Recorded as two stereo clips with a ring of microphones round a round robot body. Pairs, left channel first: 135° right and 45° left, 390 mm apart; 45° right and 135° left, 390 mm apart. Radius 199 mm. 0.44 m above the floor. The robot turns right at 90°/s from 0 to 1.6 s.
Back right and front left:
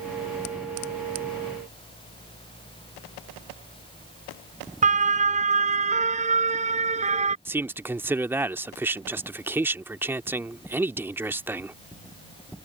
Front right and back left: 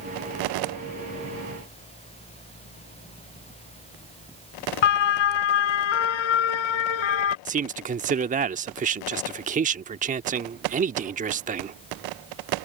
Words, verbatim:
Seems to consider that a sufficient justification for chancing any dangerous thing.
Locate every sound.
4.8 s a siren: 25° right; by 7.3 s 30° right
7.5 s a man speaking: 120° left